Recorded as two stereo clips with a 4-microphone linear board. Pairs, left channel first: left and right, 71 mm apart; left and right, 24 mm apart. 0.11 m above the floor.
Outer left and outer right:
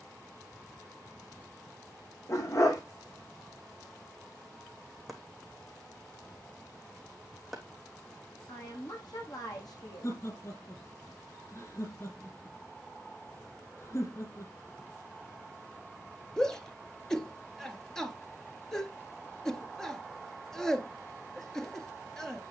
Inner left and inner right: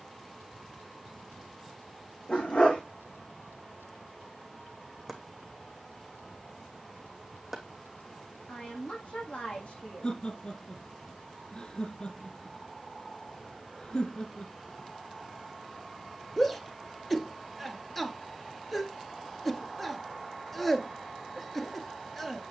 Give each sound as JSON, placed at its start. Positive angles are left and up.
{"t": 2.3, "sound": "a dog barking", "side_deg": 50, "distance_m": 2.5}
{"t": 5.1, "sound": "chopping", "side_deg": 0, "distance_m": 2.5}
{"t": 8.5, "sound": "a woman speaking", "side_deg": 70, "distance_m": 6.0}
{"t": 10.0, "sound": "laughter", "side_deg": 45, "distance_m": 3.5}
{"t": 16.4, "sound": "a shout", "side_deg": 10, "distance_m": 1.6}